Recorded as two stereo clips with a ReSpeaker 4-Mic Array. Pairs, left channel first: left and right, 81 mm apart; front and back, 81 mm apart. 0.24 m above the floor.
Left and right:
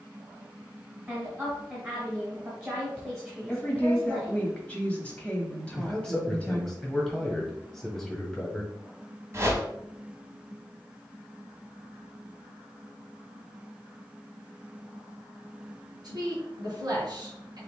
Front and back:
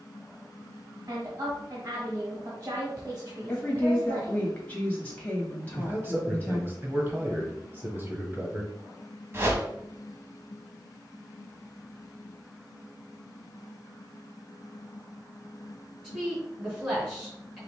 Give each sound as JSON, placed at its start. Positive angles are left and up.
{"t": 1.1, "sound": "a woman speaking", "azimuth_deg": -145, "distance_m": 1.6}
{"t": 3.5, "sound": "a woman speaking", "azimuth_deg": 35, "distance_m": 1.0}
{"t": 5.7, "sound": "a man speaking", "azimuth_deg": 170, "distance_m": 1.3}
{"t": 9.3, "sound": "a whoosh", "azimuth_deg": -130, "distance_m": 0.9}
{"t": 16.0, "sound": "a woman speaking", "azimuth_deg": -115, "distance_m": 2.5}